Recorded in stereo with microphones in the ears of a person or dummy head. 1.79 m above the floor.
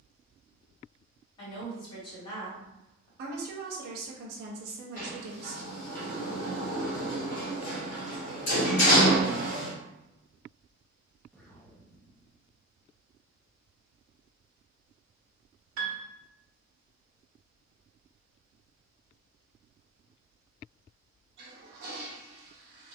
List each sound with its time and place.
1.4 s a woman speaking: 30° left (ahead or behind), 1.8 m
3.2 s a woman speaking: 55° right (ahead or behind), 0.6 m
5.0 s a sliding door: 40° left (ahead or behind), 1.3 m
11.3 s an explosion: centre (ahead or behind), 0.7 m
15.8 s a piano: 75° right (ahead or behind), 0.6 m
21.4 s a toilet flushing: 60° right (ahead or behind), 0.9 m